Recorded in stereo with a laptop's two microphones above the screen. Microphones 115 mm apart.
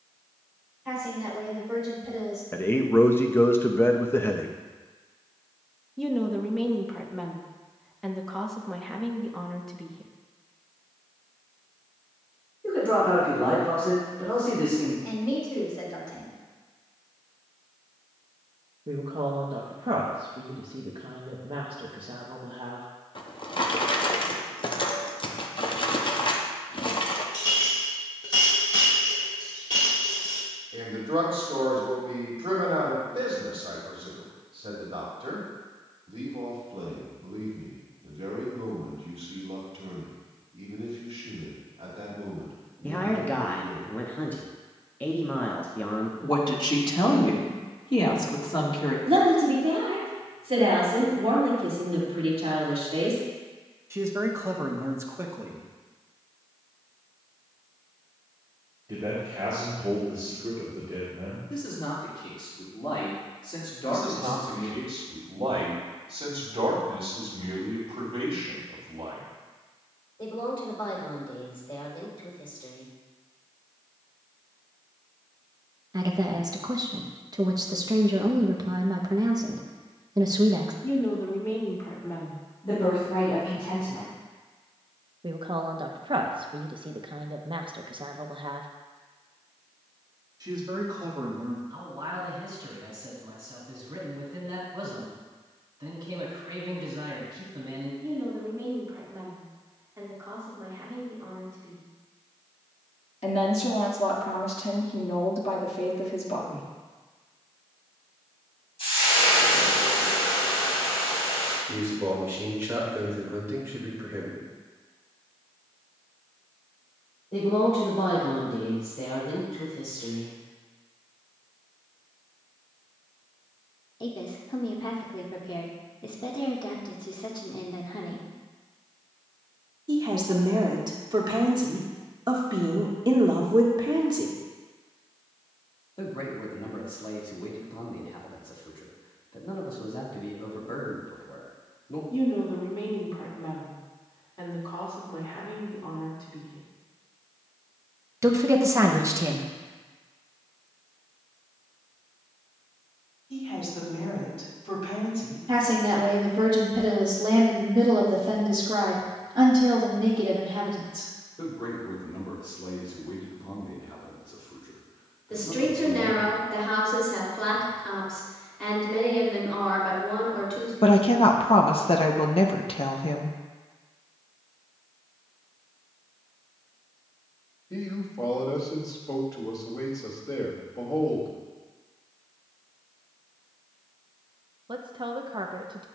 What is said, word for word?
At eight, Rosie goes to bed with a headache. You know the remaining part, Manuel, and the cause of my having the honor to be here. You can drop out if you'd like, Fawcett, but I'll see this scene. "And me too," said D'Artagnan. We will call on Doctor Price for you to see the kind of master Cassandra will have. "And the drugstores will be driven out of business, I presume," said the doctor. "Leave off playing. Believe me, the very moment you see luck turning, even if you shim it, at that moment He hired a guy and went hunting. eighty miles beyond. What did she tell you?" he asked with some curiosity. "Lovely to be back," said Allison, warmly kissing the pretty childish face. "She is very clever and learns quickly." "Did that chasm hold the secret of the dead men?" "This is not the case with light, since darkness is not the case with light, since darkness is merely a privation of light." "They belong to the bygone days. They are linked with history." Agatha asked a question, to which the stranger only replied by pronouncing, in a sweet accent, "You know the remaining part, Manuel." "The birthright of contentment." We will call on Doctor Price for you to see the kind of master Cassandra will have. She is very clever and learns. How wild a history, I said to myself, is written within that bosom. Then came a craving desire to keep the man in. You know the remaining part, Manuel, and the cause of my having the honor to be. And then Sir Launcelot promised him he knolled by the faith of his body. Use of all machine shotguns and hunting should be prohibited. They belong to the bygone days. They are linked with history. Apis, homeopathically prepared, is better adapted to such an end than honey. He has the merit, for Pansy, of being in love with Pansy. So great were the number of slaves who waited upon the inhabitants of Phutra, that none of us was apt to be overburdened with work. No. You know the remaining part, Manuel, and the cause of my having the honor to be here. Don't forget the sandwich, Tim. He has the merit, for Pansy. Passing that way, the virgin pitiless land in the middle of the fen described, untilled and naked of inhabitants. So great were the number of slaves who waited upon the inhabitants of Phutra. The streets are narrow, the houses have flat tops, and many of them are but one or two. But I cannot promise that I will never tell him. He who followed us and spoke to us awaits us there. Behold." Let's tell the carpet to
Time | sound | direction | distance
0.8 | a woman speaking | 5° right (ahead or behind) | 3.5 m
2.5 | a man speaking | 20° left (ahead or behind) | 0.7 m
6.0 | a woman speaking | centre (ahead or behind) | 0.7 m
12.6 | a man speaking | 15° left (ahead or behind) | 2.5 m
15.0 | a woman speaking | 40° left (ahead or behind) | 2.5 m
18.9 | a woman speaking | 60° right (ahead or behind) | 0.8 m
23.1 | a drawer | 50° left (ahead or behind) | 0.5 m
27.3 | a clink | 40° left (ahead or behind) | 1.6 m
30.7 | a man speaking | 65° right (ahead or behind) | 2.5 m
36.1 | a man speaking | 70° right (ahead or behind) | 2 m
42.8 | a man speaking | 15° left (ahead or behind) | 0.7 m
46.2 | a woman speaking | 45° left (ahead or behind) | 1.6 m
49.0 | a woman speaking | 65° right (ahead or behind) | 2 m
53.9 | a man speaking | 25° right (ahead or behind) | 0.9 m
58.9 | a man speaking | 35° right (ahead or behind) | 2 m
61.5 | a man speaking | 50° left (ahead or behind) | 2 m
63.9 | a man speaking | 65° right (ahead or behind) | 2 m
70.2 | a woman speaking | 50° left (ahead or behind) | 3.5 m
75.9 | a woman speaking | 35° right (ahead or behind) | 0.7 m
80.8 | a woman speaking | 30° left (ahead or behind) | 1.8 m
82.6 | a woman speaking | 55° left (ahead or behind) | 3.5 m
85.2 | a woman speaking | 50° right (ahead or behind) | 0.8 m
90.4 | a man speaking | 35° right (ahead or behind) | 1.2 m
91.7 | a man speaking | 40° right (ahead or behind) | 2 m
98.0 | a woman speaking | 25° right (ahead or behind) | 1.7 m
103.2 | a woman speaking | 70° left (ahead or behind) | 1.7 m
108.8 | frying | 60° left (ahead or behind) | 1.9 m
111.7 | a man speaking | 25° right (ahead or behind) | 1.5 m
117.3 | a woman speaking | 80° left | 3 m
124.0 | a woman speaking | 45° left (ahead or behind) | 1.2 m
129.9 | a woman speaking | 40° right (ahead or behind) | 1.3 m
136.0 | a man speaking | 50° left (ahead or behind) | 1.5 m
142.1 | a woman speaking | 50° left (ahead or behind) | 1.8 m
148.2 | a woman speaking | 25° right (ahead or behind) | 0.6 m
153.3 | a woman speaking | 70° left (ahead or behind) | 3 m
155.5 | a woman speaking | 40° right (ahead or behind) | 1.3 m
161.4 | a man speaking | 50° left (ahead or behind) | 2.5 m
165.3 | a woman speaking | 5° left (ahead or behind) | 2.5 m
170.8 | a woman speaking | 60° left (ahead or behind) | 0.5 m
177.7 | a man speaking | 35° left (ahead or behind) | 1.8 m
184.7 | a woman speaking | 45° right (ahead or behind) | 0.6 m